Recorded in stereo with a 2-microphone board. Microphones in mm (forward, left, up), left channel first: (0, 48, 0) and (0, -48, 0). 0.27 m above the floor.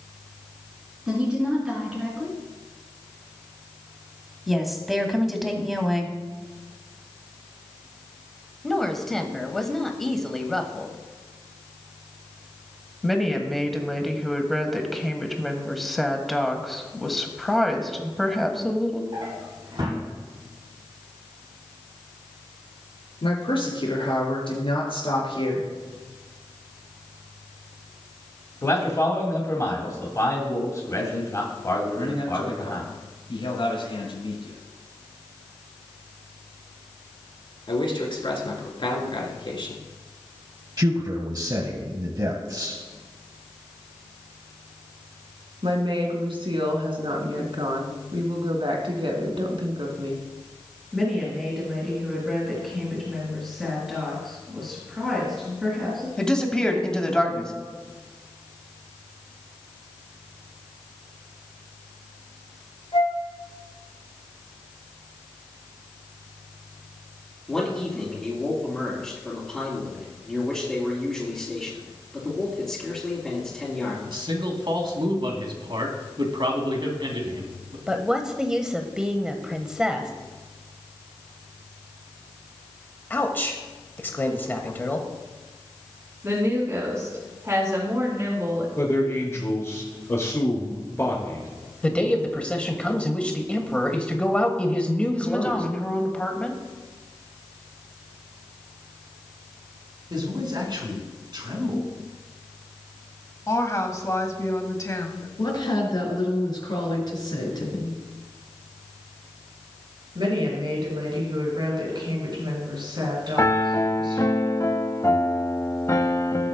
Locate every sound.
1.1 s a woman speaking: 10° right (ahead or behind), 3 m
4.5 s a woman speaking: centre (ahead or behind), 1.9 m
8.6 s a woman speaking: 5° left (ahead or behind), 1.3 m
13.0 s a woman speaking: centre (ahead or behind), 1.4 m
19.1 s a drawer: 55° right (ahead or behind), 5 m
23.2 s a man speaking: 65° left (ahead or behind), 4 m
28.6 s a man speaking: 35° left (ahead or behind), 1.9 m
31.9 s a man speaking: 60° left (ahead or behind), 5.5 m
37.7 s a man speaking: 60° left (ahead or behind), 3.5 m
40.8 s a man speaking: 45° right (ahead or behind), 1.2 m
45.6 s a woman speaking: 65° right (ahead or behind), 2.5 m
50.9 s a woman speaking: 10° right (ahead or behind), 4.5 m
56.2 s a man speaking: 10° left (ahead or behind), 1.8 m
62.9 s a flute: 75° left (ahead or behind), 5 m
67.5 s a man speaking: 5° left (ahead or behind), 4 m
74.1 s a man speaking: 55° right (ahead or behind), 2 m
77.9 s a woman speaking: 5° right (ahead or behind), 1.0 m
83.1 s a man speaking: 20° left (ahead or behind), 1.3 m
86.2 s a woman speaking: 30° right (ahead or behind), 2.5 m
88.8 s a man speaking: 30° left (ahead or behind), 4 m
91.8 s a man speaking: 15° left (ahead or behind), 1.3 m
95.1 s a woman speaking: 15° left (ahead or behind), 1.4 m
100.1 s a man speaking: 50° right (ahead or behind), 3 m
103.5 s a woman speaking: 35° left (ahead or behind), 1.6 m
105.4 s a woman speaking: 50° left (ahead or behind), 5 m
110.2 s a woman speaking: 50° right (ahead or behind), 5 m
113.4 s a piano: 35° left (ahead or behind), 0.5 m